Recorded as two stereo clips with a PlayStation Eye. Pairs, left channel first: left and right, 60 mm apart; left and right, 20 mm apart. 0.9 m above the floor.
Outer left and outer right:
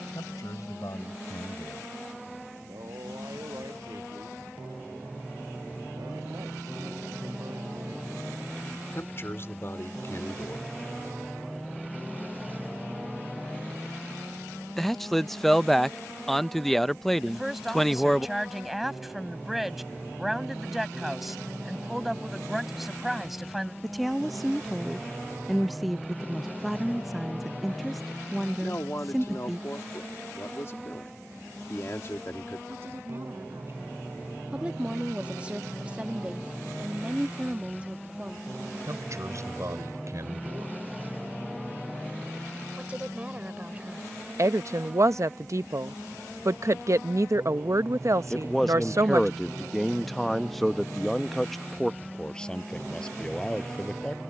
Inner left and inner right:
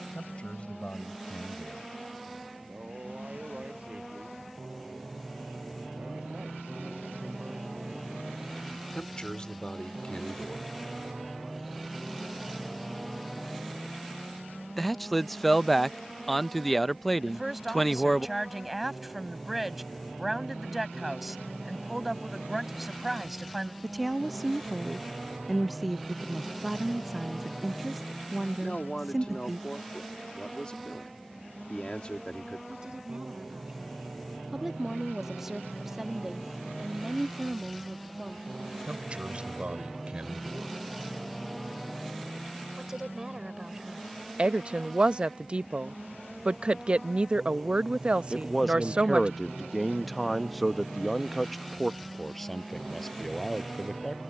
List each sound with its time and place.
0.1 s a man speaking: 75° left (ahead or behind)
2.6 s a man speaking: 75° right (ahead or behind)
8.9 s a man speaking: 45° left (ahead or behind)
14.8 s a man speaking: 5° left (ahead or behind)
17.3 s a woman speaking: 5° right (ahead or behind)
23.8 s a woman speaking: centre (ahead or behind)
28.6 s a man speaking: 50° left (ahead or behind)
32.7 s a woman speaking: 45° right (ahead or behind)
34.5 s a woman speaking: 20° right (ahead or behind)
38.8 s a man speaking: 65° right (ahead or behind)
42.8 s a woman speaking: 20° right (ahead or behind)
44.4 s a woman speaking: 60° right (ahead or behind)
48.3 s a man speaking: 5° left (ahead or behind)
52.0 s a man speaking: 15° left (ahead or behind)